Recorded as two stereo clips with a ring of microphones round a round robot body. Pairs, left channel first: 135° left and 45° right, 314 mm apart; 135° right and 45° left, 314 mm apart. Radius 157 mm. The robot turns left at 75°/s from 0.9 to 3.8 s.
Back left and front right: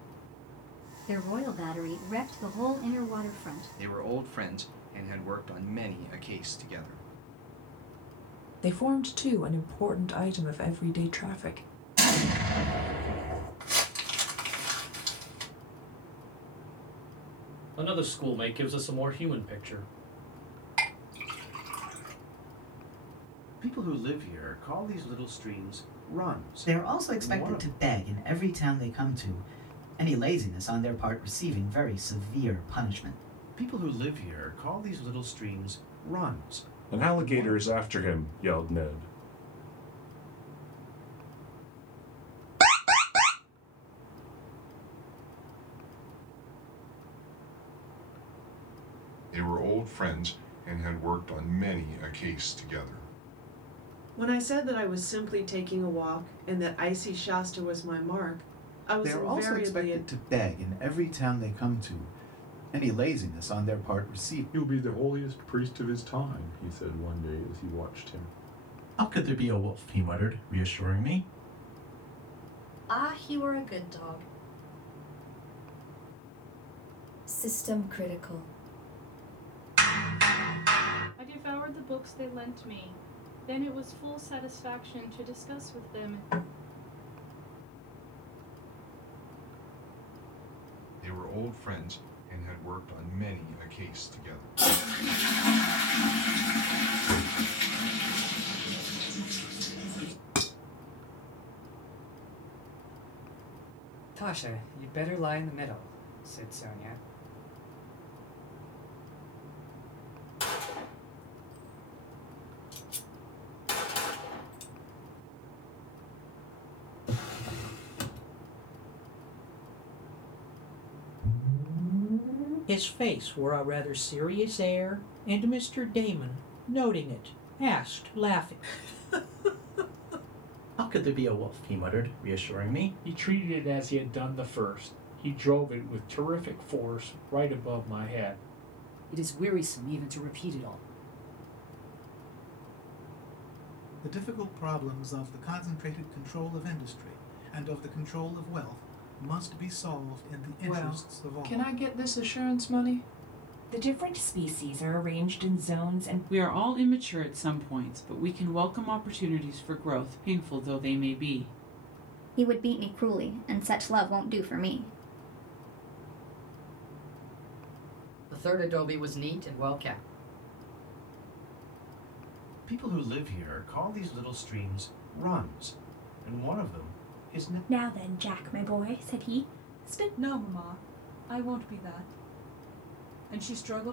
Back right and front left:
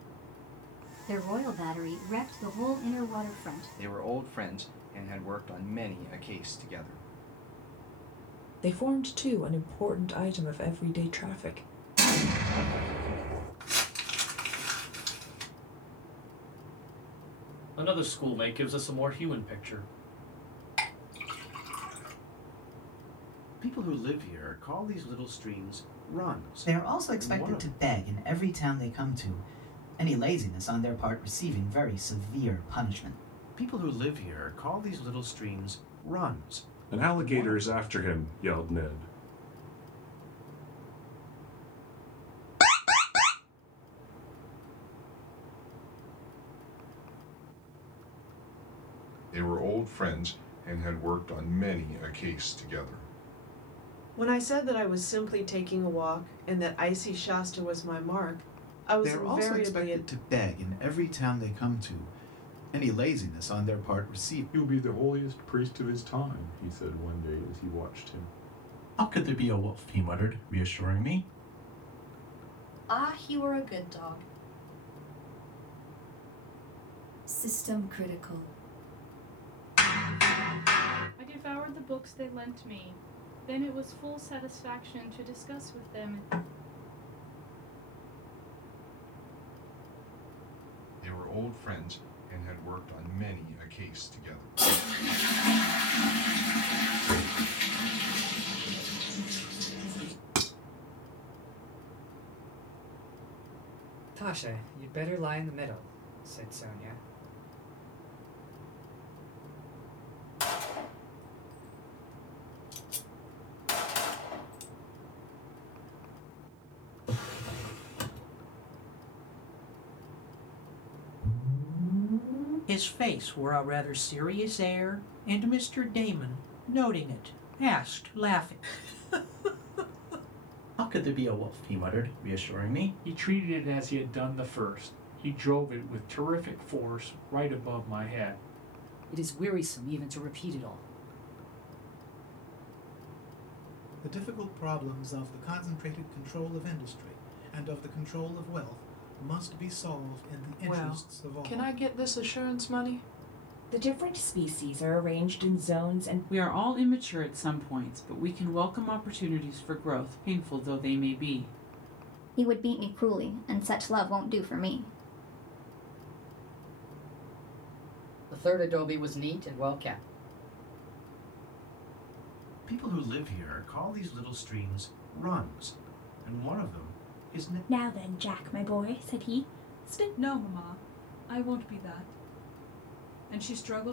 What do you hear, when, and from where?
1.1 s a woman speaking: 95° left, 0.7 m; by 3.7 s 100° right, 0.7 m
3.8 s a man speaking: 50° right, 0.6 m; by 7.1 s 55° right, 0.6 m
8.6 s a woman speaking: 165° left, 0.6 m
12.0 s an explosion: straight ahead, 1.0 m
13.6 s crumpling: 45° right, 1.8 m
17.8 s a man speaking: 115° right, 1.3 m
20.8 s a clink: 85° right, 1.9 m
23.6 s a man speaking: 95° right, 0.8 m
26.6 s a man speaking: 85° right, 1.9 m
33.6 s a man speaking: 105° right, 0.7 m
36.9 s a man speaking: 175° left, 0.5 m
42.6 s an alarm: 90° right, 0.9 m
49.3 s a man speaking: 55° right, 1.2 m
54.2 s a woman speaking: 100° right, 1.2 m
59.0 s a man speaking: 125° right, 0.8 m
64.5 s a man speaking: 150° right, 0.9 m
69.0 s a man speaking: 90° right, 2 m
72.9 s a woman speaking: 155° right, 1.0 m
77.3 s a woman speaking: 50° left, 0.7 m
79.8 s hammering: 100° right, 1.3 m
81.2 s a woman speaking: 5° left, 0.7 m
86.3 s knocking: 160° right, 1.0 m
91.0 s a man speaking: 85° right, 2.0 m
94.6 s a toilet flushing: 160° right, 1.4 m
100.3 s dishes clattering: 50° left, 0.7 m
104.2 s a man speaking: 90° left, 0.7 m
110.4 s a gunshot: 150° right, 0.8 m
117.1 s a drawer: 175° left, 0.7 m
121.2 s a whoosh: 105° right, 1.2 m
122.7 s a man speaking: 155° right, 0.7 m
128.6 s a giggle: straight behind, 0.6 m
130.8 s a man speaking: straight ahead, 0.6 m
133.1 s a man speaking: 20° left, 0.7 m
139.1 s a man speaking: 45° right, 0.5 m
144.0 s a man speaking: 170° left, 0.7 m
150.6 s a woman speaking: 170° right, 0.9 m
153.7 s a woman speaking: 70° right, 1.5 m
156.3 s a woman speaking: 65° right, 0.6 m
162.4 s a woman speaking: 70° right, 0.5 m
168.3 s a man speaking: 25° right, 0.9 m
172.7 s a man speaking: 90° right, 2.0 m
177.7 s a woman speaking: 80° right, 0.6 m
180.2 s a woman speaking: 120° right, 0.6 m